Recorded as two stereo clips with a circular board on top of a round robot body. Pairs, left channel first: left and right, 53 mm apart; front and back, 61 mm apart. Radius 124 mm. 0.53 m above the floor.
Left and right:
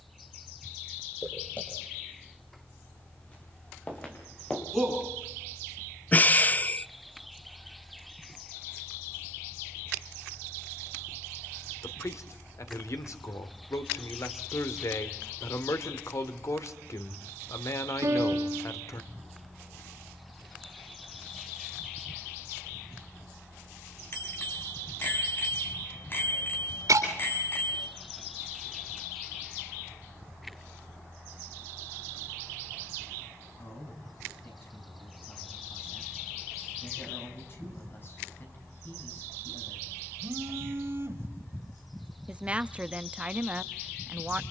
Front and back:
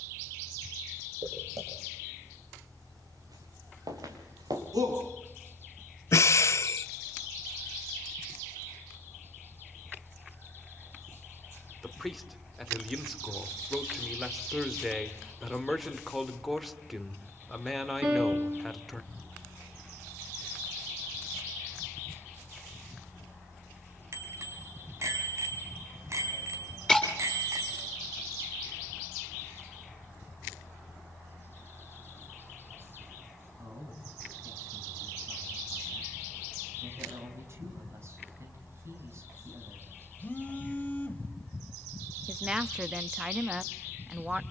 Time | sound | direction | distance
1.2 | footsteps | 155° left | 7.5 m
4.7 | a shout | straight behind | 9.5 m
6.1 | breathing | 35° left | 0.7 m
11.8 | a man speaking | 90° left | 2 m
18.0 | a piano | 115° right | 4.5 m
24.1 | a bicycle bell | 140° left | 3.5 m
26.9 | breaking glass | 85° right | 4 m
33.6 | a man speaking | 135° left | 5.5 m
40.2 | a phone buzzing | 65° right | 2 m
42.3 | a woman speaking | 120° right | 0.8 m